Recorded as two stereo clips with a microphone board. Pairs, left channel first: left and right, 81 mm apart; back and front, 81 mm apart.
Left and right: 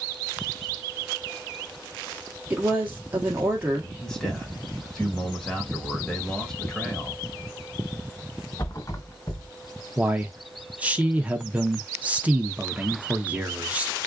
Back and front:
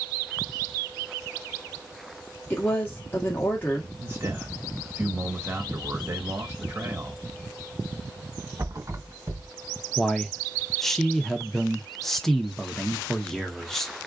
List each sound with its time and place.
2.5 s a woman speaking: 135° right, 1.0 m
4.0 s a man speaking: 15° left, 1.4 m
8.6 s a thud: 45° left, 1.3 m
10.0 s a man speaking: 105° right, 0.6 m